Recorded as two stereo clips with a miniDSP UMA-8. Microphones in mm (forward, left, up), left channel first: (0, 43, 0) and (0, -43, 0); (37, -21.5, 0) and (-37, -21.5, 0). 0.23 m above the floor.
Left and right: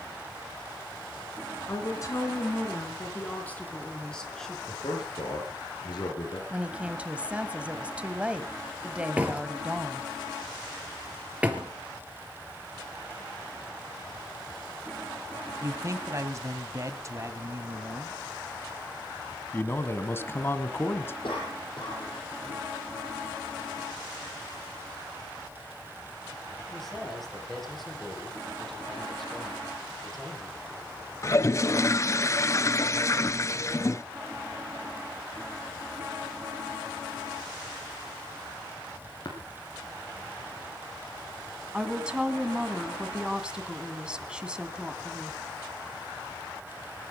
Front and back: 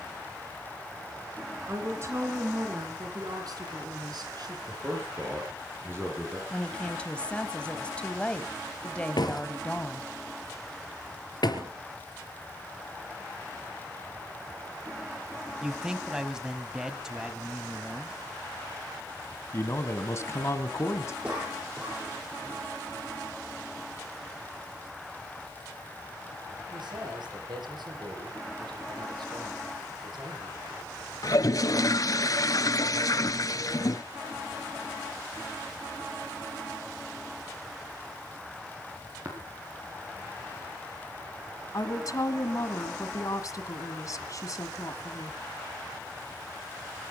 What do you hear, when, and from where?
1.7 s a woman speaking: 130° left, 3 m; by 4.6 s 175° left, 3.5 m
4.7 s a man speaking: 125° left, 5 m
6.5 s a woman speaking: 45° right, 1.0 m
9.2 s a door slam: 15° right, 3.5 m
15.6 s a man speaking: 105° right, 1.1 m
19.5 s a man speaking: 35° left, 1.5 m
21.2 s a cough: 110° left, 10 m
26.7 s a man speaking: 175° left, 7.5 m
31.2 s a toilet flushing: 35° left, 0.6 m
39.2 s tapping: 130° left, 6.5 m
41.7 s a woman speaking: 15° right, 1.8 m